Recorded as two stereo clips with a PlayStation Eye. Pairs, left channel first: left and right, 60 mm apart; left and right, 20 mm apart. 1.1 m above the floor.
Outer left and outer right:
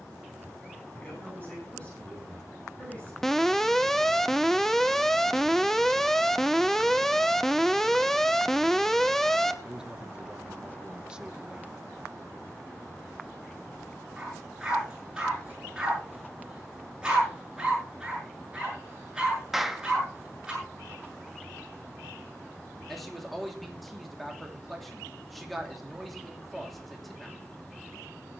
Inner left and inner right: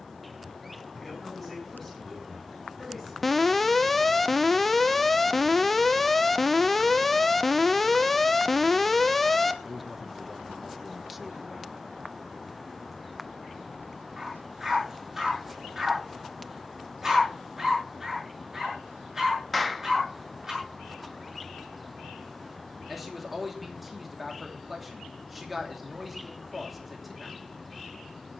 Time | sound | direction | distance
0.9 | a man speaking | 20° left (ahead or behind) | 9.5 m
3.2 | an alarm | 5° left (ahead or behind) | 0.7 m
9.6 | a man speaking | 15° right (ahead or behind) | 1.1 m
14.2 | a dog barking | 10° right (ahead or behind) | 8 m
19.5 | a clap | 5° right (ahead or behind) | 1.3 m
22.9 | a man speaking | centre (ahead or behind) | 2.5 m